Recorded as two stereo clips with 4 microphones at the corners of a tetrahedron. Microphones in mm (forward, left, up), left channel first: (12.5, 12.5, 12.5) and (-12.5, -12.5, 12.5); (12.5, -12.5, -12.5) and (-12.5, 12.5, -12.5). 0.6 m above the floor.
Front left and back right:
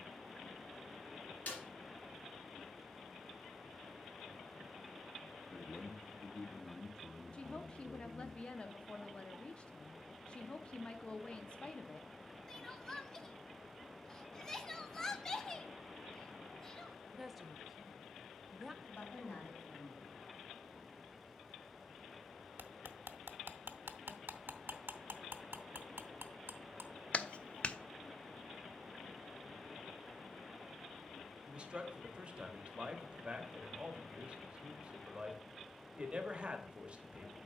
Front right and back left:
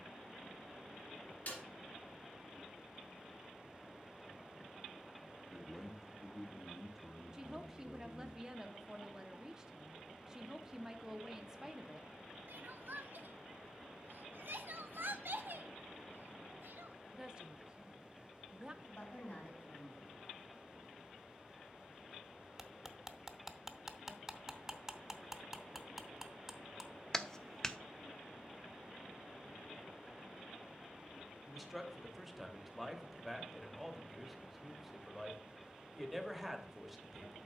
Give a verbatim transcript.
She hoped he would have left Vienna before the letter reached him. She hoped he might go away in spite of it. They don't love me! They don't love me! They don't... Rasmus, brak baterai van mij. He was struck for the first time in his life with the fact that in all the years of his new civil life, he had never had the force of the papers.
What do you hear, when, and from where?
1.5 s a snare drum: straight ahead, 3 m
5.5 s a man speaking: 50° left, 0.8 m
7.3 s a woman speaking: 75° left, 0.6 m
12.5 s crying: 120° left, 0.7 m
17.1 s a woman speaking: 135° left, 0.7 m
18.8 s a woman speaking: 20° left, 3.5 m
22.6 s cutlery clinking: 145° right, 0.6 m
27.1 s a clap: 25° left, 0.5 m
31.5 s a man speaking: 140° right, 1.0 m